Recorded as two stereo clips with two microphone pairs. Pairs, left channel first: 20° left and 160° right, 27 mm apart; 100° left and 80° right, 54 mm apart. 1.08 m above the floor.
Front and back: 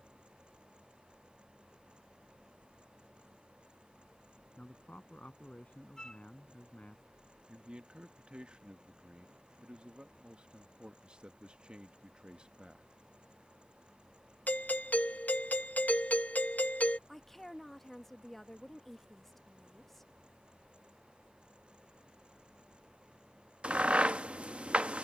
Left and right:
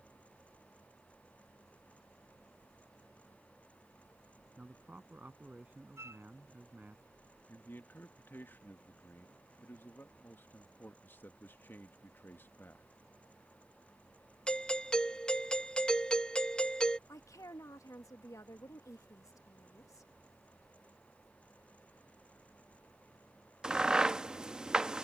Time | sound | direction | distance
4.6 | a man speaking | 20° right | ?
6.0 | a flute | 45° right | ?
7.5 | a man speaking | 150° left | ?
14.5 | a doorbell | 30° left | ?
17.1 | a woman speaking | 105° left | ?
23.6 | a crack | 145° right | ?